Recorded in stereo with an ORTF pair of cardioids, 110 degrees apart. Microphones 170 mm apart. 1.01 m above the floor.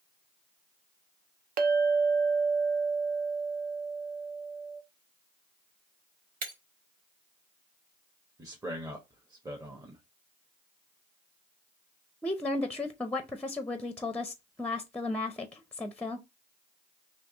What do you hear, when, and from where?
1.6 s a clink: 60° right, 0.7 m
6.4 s breaking glass: 55° right, 1.3 m
8.4 s a man speaking: 20° right, 1.0 m
12.2 s a woman speaking: 5° left, 0.6 m